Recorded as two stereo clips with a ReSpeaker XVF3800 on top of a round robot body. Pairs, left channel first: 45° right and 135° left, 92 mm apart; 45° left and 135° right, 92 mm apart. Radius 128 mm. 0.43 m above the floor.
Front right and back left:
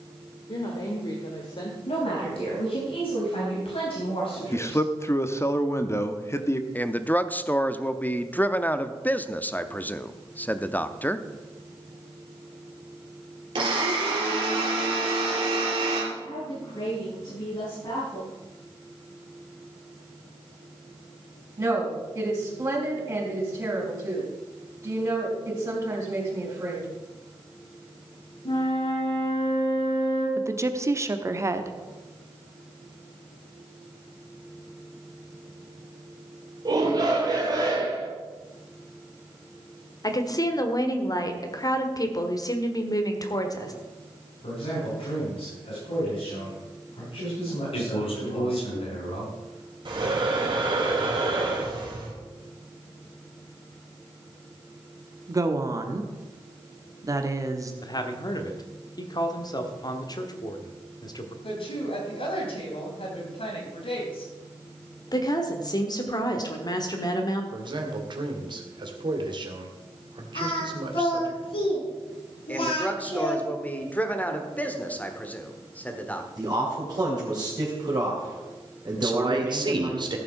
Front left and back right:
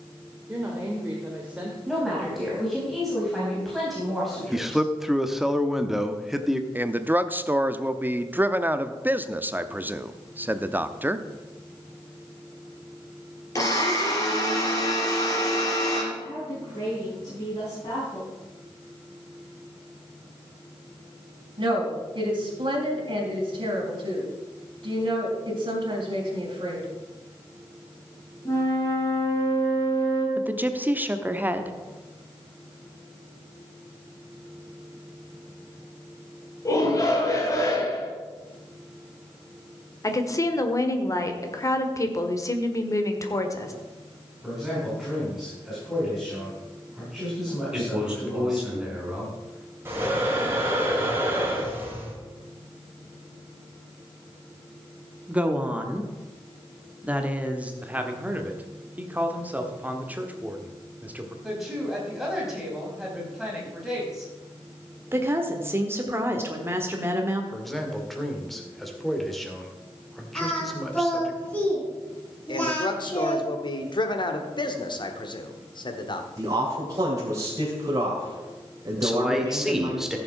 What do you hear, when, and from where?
0.5 s a woman speaking: 60° right, 1.9 m
1.9 s a woman speaking: 45° right, 4.5 m
4.5 s a man speaking: 50° right, 1.1 m
6.8 s a man speaking: 90° right, 0.8 m
13.6 s a blender: 100° left, 3.5 m
16.1 s a woman speaking: 5° right, 6.5 m
21.6 s a woman speaking: 170° right, 3.5 m
28.4 s a flute: 15° right, 6 m
30.4 s a woman speaking: 165° left, 1.1 m
36.6 s a shout: 95° left, 1.6 m
40.0 s a woman speaking: 5° right, 1.6 m
44.4 s a man speaking: 45° right, 6 m
47.7 s a man speaking: 50° right, 5 m
49.9 s breathing: 160° left, 3 m
55.3 s a woman speaking: 160° left, 1.3 m
57.8 s a man speaking: 65° right, 1.6 m
61.4 s a woman speaking: 50° right, 4.5 m
65.1 s a woman speaking: 75° right, 1.4 m
67.5 s a man speaking: 135° left, 2 m
70.3 s singing: 30° right, 4.5 m
72.5 s a man speaking: 25° left, 1.5 m
76.4 s a man speaking: 175° left, 3 m
79.0 s a man speaking: 140° left, 2.5 m